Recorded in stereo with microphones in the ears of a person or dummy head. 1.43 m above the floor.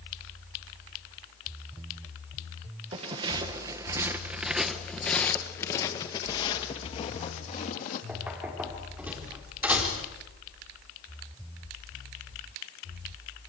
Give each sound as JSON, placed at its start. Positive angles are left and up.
{"t": 2.9, "sound": "footsteps", "side_deg": -40, "distance_m": 1.9}
{"t": 8.1, "sound": "knocking", "side_deg": -5, "distance_m": 4.5}